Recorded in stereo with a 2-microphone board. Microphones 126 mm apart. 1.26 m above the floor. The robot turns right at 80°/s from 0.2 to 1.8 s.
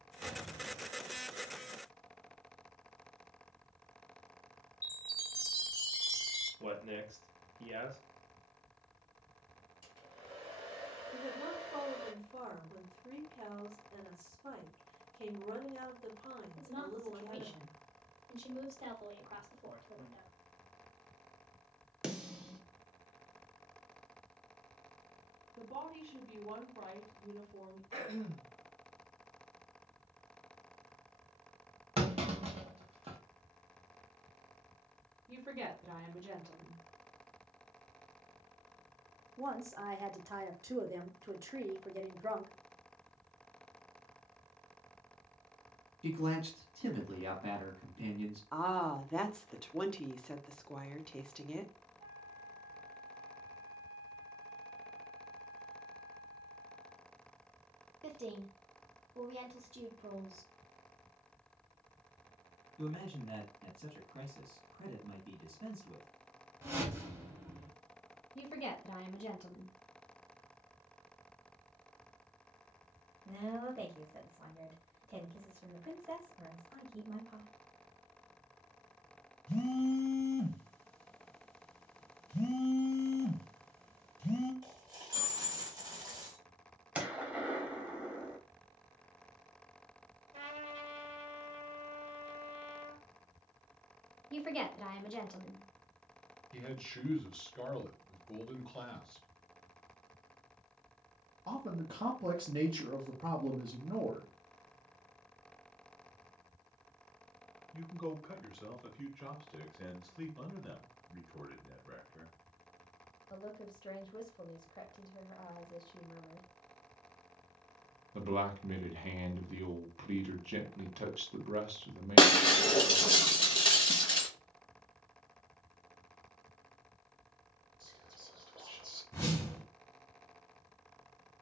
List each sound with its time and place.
0.2 s a gunshot: 175° right, 0.6 m; by 0.9 s 125° right, 0.6 m
4.8 s a chime: 60° right (ahead or behind), 1.5 m
6.6 s a man speaking: 75° right (ahead or behind), 0.7 m
9.8 s a hair dryer: 45° right (ahead or behind), 1.5 m
11.1 s a woman speaking: 55° right (ahead or behind), 1.3 m
16.6 s a woman speaking: 55° right (ahead or behind), 1.4 m
22.0 s a snare drum: 5° right (ahead or behind), 0.6 m
25.6 s a woman speaking: 70° right (ahead or behind), 1.2 m
27.9 s throat clearing: 65° right (ahead or behind), 1.6 m
32.0 s a clunk: 55° right (ahead or behind), 0.8 m
35.3 s a woman speaking: 30° right (ahead or behind), 0.9 m
39.4 s a woman speaking: 25° right (ahead or behind), 0.7 m
46.0 s a man speaking: 55° right (ahead or behind), 1.3 m
48.5 s a woman speaking: 5° left (ahead or behind), 0.5 m
52.0 s a flute: 45° right (ahead or behind), 1.6 m
58.0 s a woman speaking: 60° right (ahead or behind), 0.9 m
62.8 s a man speaking: 50° right (ahead or behind), 1.7 m
66.6 s a whoosh: 20° right (ahead or behind), 0.9 m
68.3 s a woman speaking: 50° left (ahead or behind), 0.7 m
73.2 s a woman speaking: 25° right (ahead or behind), 1.0 m
79.5 s a phone buzzing: 20° left (ahead or behind), 0.9 m
84.6 s a dropped coin: 35° right (ahead or behind), 1.3 m
87.0 s a gunshot: 10° right (ahead or behind), 0.9 m
90.3 s a trumpet: 65° right (ahead or behind), 1.5 m
94.3 s a woman speaking: 5° left (ahead or behind), 0.9 m
96.5 s a man speaking: 5° left (ahead or behind), 0.8 m
101.5 s a man speaking: 40° right (ahead or behind), 0.7 m
107.7 s a man speaking: centre (ahead or behind), 0.8 m
113.3 s a woman speaking: 35° left (ahead or behind), 0.7 m
118.1 s a man speaking: 75° right (ahead or behind), 0.8 m
122.2 s breaking glass: 40° left (ahead or behind), 0.7 m
127.8 s whispering: 40° right (ahead or behind), 0.9 m
129.1 s a whoosh: 20° left (ahead or behind), 1.2 m